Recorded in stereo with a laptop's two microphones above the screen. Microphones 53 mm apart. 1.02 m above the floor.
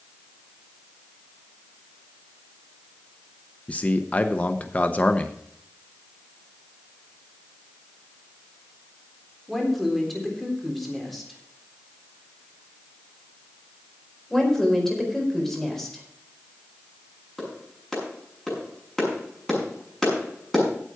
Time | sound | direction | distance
3.7 | a man speaking | 25° left (ahead or behind) | 0.7 m
9.5 | a woman speaking | centre (ahead or behind) | 3.5 m
14.3 | a woman speaking | 5° left (ahead or behind) | 4 m
17.4 | a clap | 10° left (ahead or behind) | 6.5 m